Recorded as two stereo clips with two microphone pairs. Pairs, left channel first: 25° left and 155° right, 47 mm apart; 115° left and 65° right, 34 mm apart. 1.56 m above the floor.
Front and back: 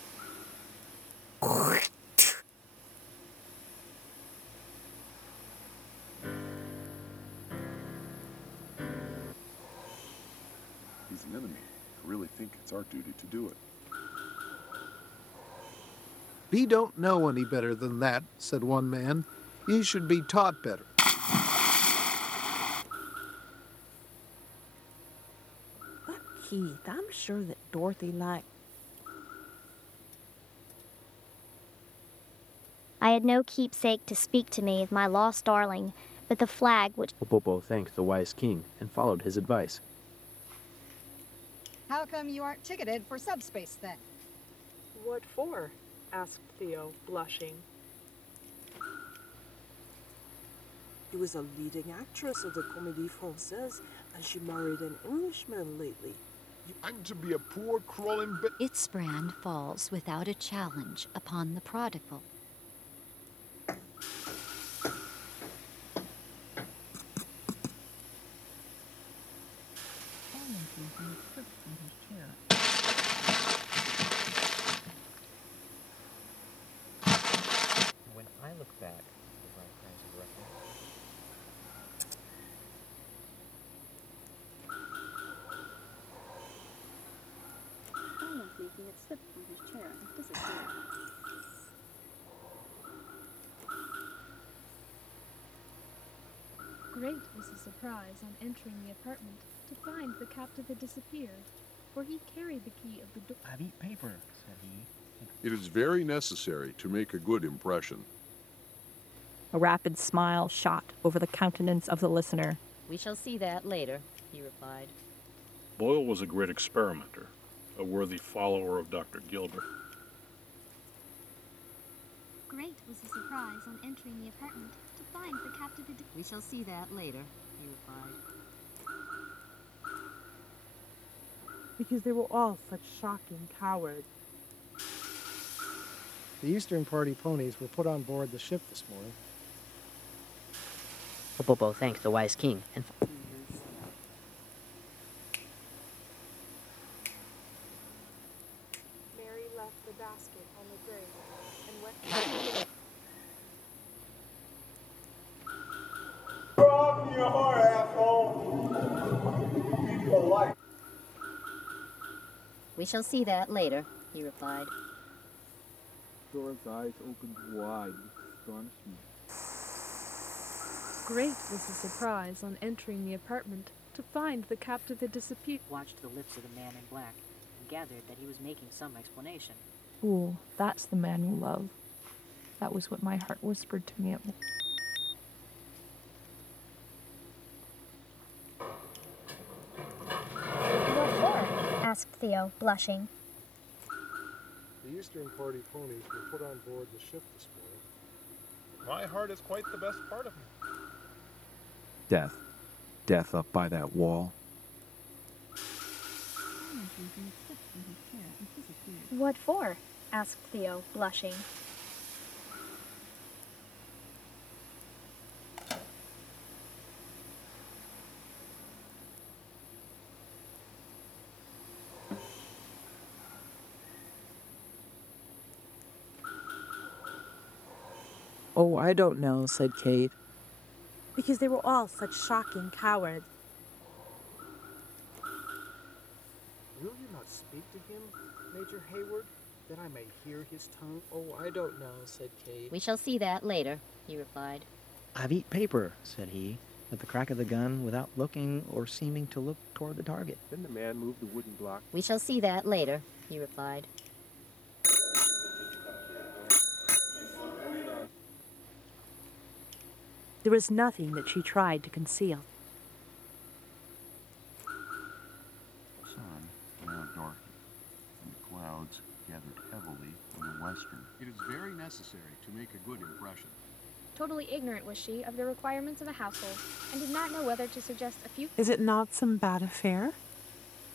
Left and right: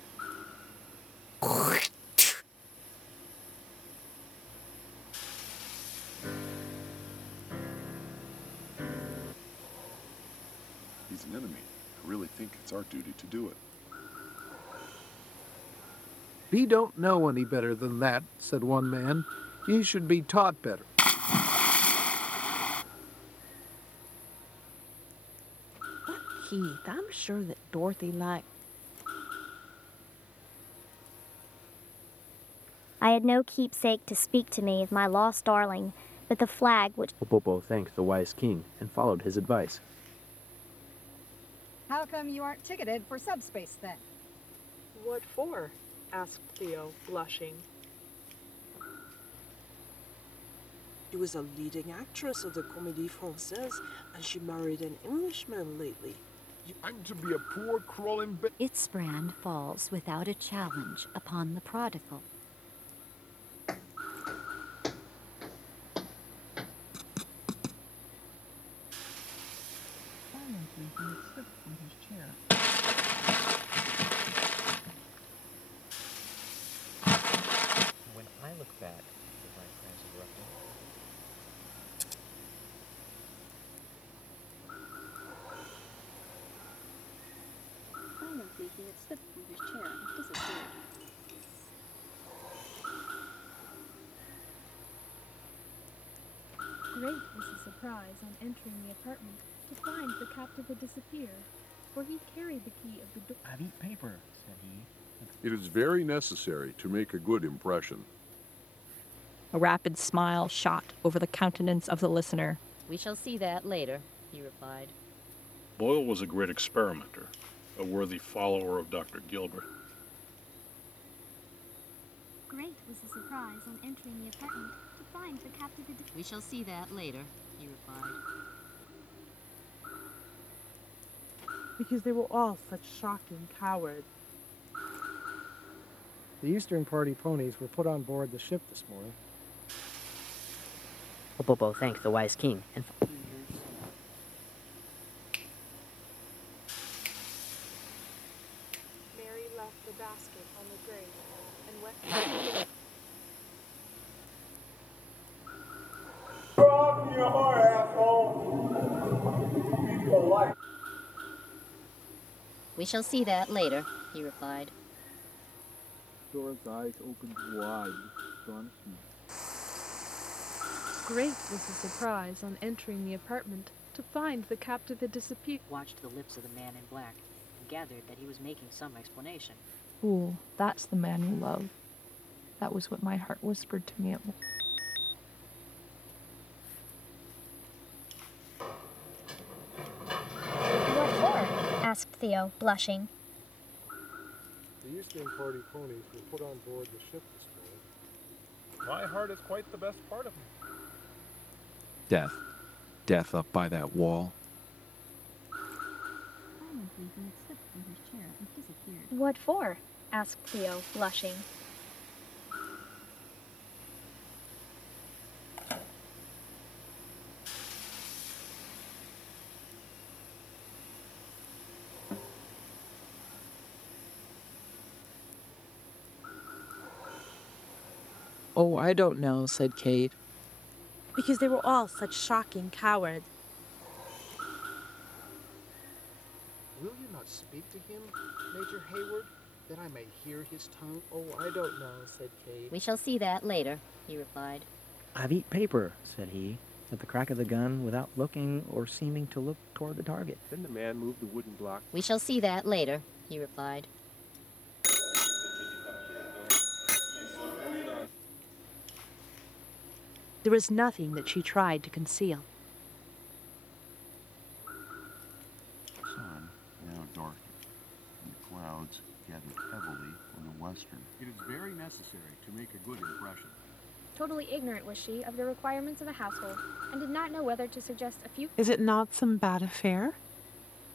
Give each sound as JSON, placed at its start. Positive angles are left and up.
{"t": 1.4, "sound": "throat clearing", "azimuth_deg": -150}
{"t": 6.2, "sound": "a piano", "azimuth_deg": -85}
{"t": 11.1, "sound": "a man speaking", "azimuth_deg": 25}
{"t": 16.5, "sound": "a man speaking", "azimuth_deg": -75}
{"t": 21.0, "sound": "a splash", "azimuth_deg": 85}
{"t": 26.1, "sound": "a woman speaking", "azimuth_deg": -20}
{"t": 33.0, "sound": "a woman speaking", "azimuth_deg": 100}
{"t": 37.2, "sound": "a man speaking", "azimuth_deg": -65}
{"t": 41.9, "sound": "a woman speaking", "azimuth_deg": 100}
{"t": 45.0, "sound": "a woman speaking", "azimuth_deg": 75}
{"t": 51.1, "sound": "a woman speaking", "azimuth_deg": 40}
{"t": 56.8, "sound": "a man speaking", "azimuth_deg": 135}
{"t": 58.6, "sound": "a woman speaking", "azimuth_deg": -80}
{"t": 63.7, "sound": "footsteps", "azimuth_deg": 40}
{"t": 66.9, "sound": "writing", "azimuth_deg": 5}
{"t": 70.3, "sound": "a woman speaking", "azimuth_deg": -125}
{"t": 72.5, "sound": "crumpling", "azimuth_deg": 100}
{"t": 78.0, "sound": "a man speaking", "azimuth_deg": -20}
{"t": 82.0, "sound": "scissors", "azimuth_deg": -155}
{"t": 88.2, "sound": "a woman speaking", "azimuth_deg": 180}
{"t": 90.3, "sound": "a gunshot", "azimuth_deg": -165}
{"t": 96.9, "sound": "a woman speaking", "azimuth_deg": 105}
{"t": 103.4, "sound": "a man speaking", "azimuth_deg": 80}
{"t": 105.4, "sound": "a man speaking", "azimuth_deg": -60}
{"t": 109.5, "sound": "a woman speaking", "azimuth_deg": -160}
{"t": 112.9, "sound": "a woman speaking", "azimuth_deg": -25}
{"t": 115.8, "sound": "a man speaking", "azimuth_deg": 170}
{"t": 122.5, "sound": "a woman speaking", "azimuth_deg": -85}
{"t": 126.1, "sound": "a woman speaking", "azimuth_deg": 30}
{"t": 131.8, "sound": "a woman speaking", "azimuth_deg": 175}
{"t": 136.4, "sound": "a man speaking", "azimuth_deg": -70}
{"t": 141.4, "sound": "a man speaking", "azimuth_deg": 140}
{"t": 143.0, "sound": "a finger snap", "azimuth_deg": -15}
{"t": 149.1, "sound": "a woman speaking", "azimuth_deg": 10}
{"t": 152.0, "sound": "a zipper", "azimuth_deg": -50}
{"t": 156.6, "sound": "a shout", "azimuth_deg": -60}
{"t": 162.8, "sound": "a woman speaking", "azimuth_deg": 40}
{"t": 166.3, "sound": "a man speaking", "azimuth_deg": -45}
{"t": 169.3, "sound": "frying", "azimuth_deg": -135}
{"t": 171.1, "sound": "a woman speaking", "azimuth_deg": -115}
{"t": 175.7, "sound": "a man speaking", "azimuth_deg": 165}
{"t": 180.0, "sound": "a woman speaking", "azimuth_deg": 160}
{"t": 184.4, "sound": "an alarm", "azimuth_deg": 125}
{"t": 188.6, "sound": "a sliding door", "azimuth_deg": -120}
{"t": 190.9, "sound": "a woman speaking", "azimuth_deg": 35}
{"t": 194.8, "sound": "a man speaking", "azimuth_deg": -80}
{"t": 198.8, "sound": "a man speaking", "azimuth_deg": -80}
{"t": 202.1, "sound": "a man speaking", "azimuth_deg": -155}
{"t": 206.6, "sound": "a woman speaking", "azimuth_deg": 40}
{"t": 209.1, "sound": "a woman speaking", "azimuth_deg": 65}
{"t": 215.6, "sound": "a microwave", "azimuth_deg": 115}
{"t": 222.1, "sound": "a guitar", "azimuth_deg": 115}
{"t": 228.6, "sound": "a woman speaking", "azimuth_deg": -175}
{"t": 231.2, "sound": "a woman speaking", "azimuth_deg": 35}
{"t": 236.8, "sound": "a man speaking", "azimuth_deg": -5}
{"t": 241.1, "sound": "a woman speaking", "azimuth_deg": -55}
{"t": 242.7, "sound": "a woman speaking", "azimuth_deg": 145}
{"t": 245.2, "sound": "a man speaking", "azimuth_deg": -55}
{"t": 250.5, "sound": "a man speaking", "azimuth_deg": 20}
{"t": 251.9, "sound": "a woman speaking", "azimuth_deg": -170}
{"t": 254.8, "sound": "a bicycle bell", "azimuth_deg": 20}
{"t": 260.4, "sound": "a woman speaking", "azimuth_deg": -125}
{"t": 266.1, "sound": "a man speaking", "azimuth_deg": -105}
{"t": 271.2, "sound": "a man speaking", "azimuth_deg": 95}
{"t": 274.2, "sound": "a woman speaking", "azimuth_deg": -95}
{"t": 278.6, "sound": "a woman speaking", "azimuth_deg": 60}